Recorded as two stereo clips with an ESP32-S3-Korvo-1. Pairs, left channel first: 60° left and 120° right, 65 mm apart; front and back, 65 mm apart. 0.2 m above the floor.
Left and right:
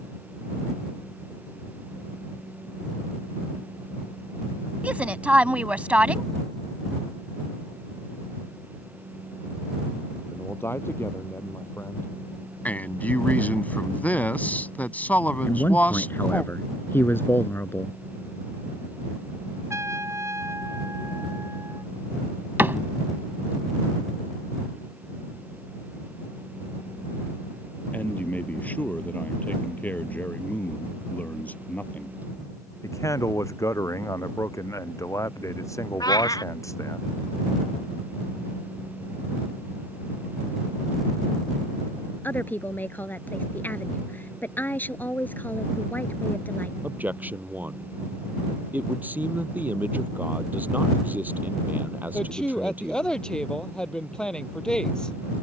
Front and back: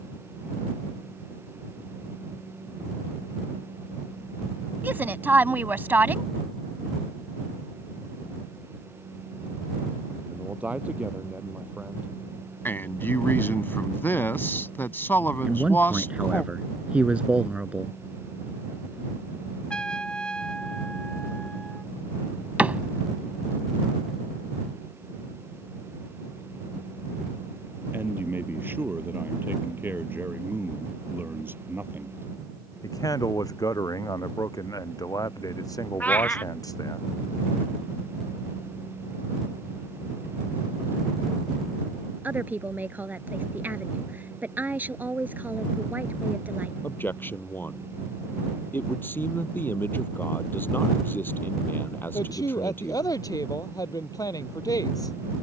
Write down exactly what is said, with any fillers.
Isn't it time we were starting? Then we'll dive together, Ned and my friend. And you reason from this that Sullivan's At one point, however, he was vulnerable. And you may be sure that I am taking care Jerry Moon learns nothing. The candle was guttering on a broken and dilapidated single wash hand stand. Other people may call that place the Avenue, but I shall always call it the White Way of Delight. Objection one. It would seem that the image of God does not exist in man as to the Trinity. The two at the other table had been planning for days.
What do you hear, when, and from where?
4.8 s a woman speaking: 170° right
10.3 s a man speaking: 115° left
12.7 s a man speaking: 20° left
15.4 s a man speaking: 110° left
19.7 s a trumpet: 75° right
22.6 s a cupboard door: 135° right
27.9 s a man speaking: 125° left
32.8 s a man speaking: 20° left
36.0 s a cat meowing: 65° left
42.2 s a woman speaking: 120° left
46.8 s a man speaking: 60° right
52.1 s a woman speaking: 20° right